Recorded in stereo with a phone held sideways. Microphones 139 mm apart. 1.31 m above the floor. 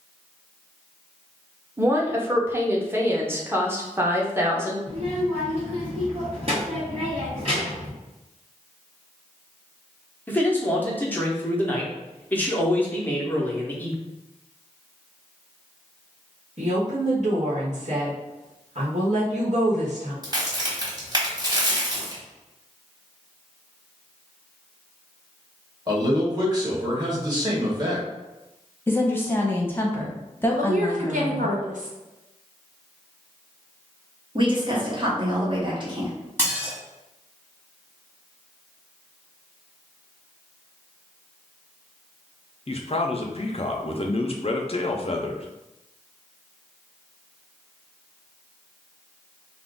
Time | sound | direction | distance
1.8 | a woman speaking | 15° right (ahead or behind) | 0.6 m
4.9 | a child speaking | 45° right (ahead or behind) | 0.9 m
10.3 | a man speaking | 15° left (ahead or behind) | 0.8 m
16.6 | a woman speaking | 60° right (ahead or behind) | 1.1 m
20.2 | a crack | 30° right (ahead or behind) | 1.3 m
25.9 | a man speaking | 30° right (ahead or behind) | 1.3 m
28.9 | a woman speaking | 15° left (ahead or behind) | 0.7 m
30.6 | a woman speaking | 75° right (ahead or behind) | 0.7 m
34.4 | a woman speaking | 35° right (ahead or behind) | 1.0 m
36.4 | dishes clattering | 20° right (ahead or behind) | 1.5 m
42.7 | a man speaking | 45° left (ahead or behind) | 0.5 m